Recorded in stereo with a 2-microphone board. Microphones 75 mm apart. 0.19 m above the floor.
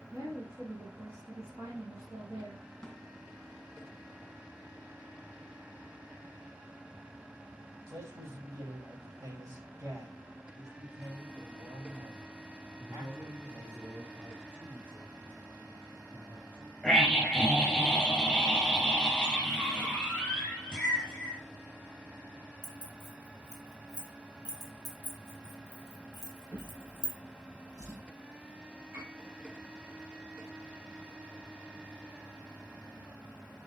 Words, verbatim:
Very true, because his finding was still there. Such was the beginning of Hanks' death. This became the one night, having a little like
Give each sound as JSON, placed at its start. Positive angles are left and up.
{"t": 0.1, "sound": "a woman speaking", "side_deg": -45, "distance_m": 3.0}
{"t": 2.8, "sound": "a snare drum", "side_deg": 5, "distance_m": 1.8}
{"t": 7.9, "sound": "a man speaking", "side_deg": -45, "distance_m": 7.0}
{"t": 12.8, "sound": "a man speaking", "side_deg": -20, "distance_m": 2.0}
{"t": 16.8, "sound": "a scream", "side_deg": 10, "distance_m": 4.5}
{"t": 22.6, "sound": "keys jangling", "side_deg": -60, "distance_m": 3.0}
{"t": 26.5, "sound": "a drawer", "side_deg": -50, "distance_m": 5.5}
{"t": 28.9, "sound": "a piano", "side_deg": -35, "distance_m": 3.0}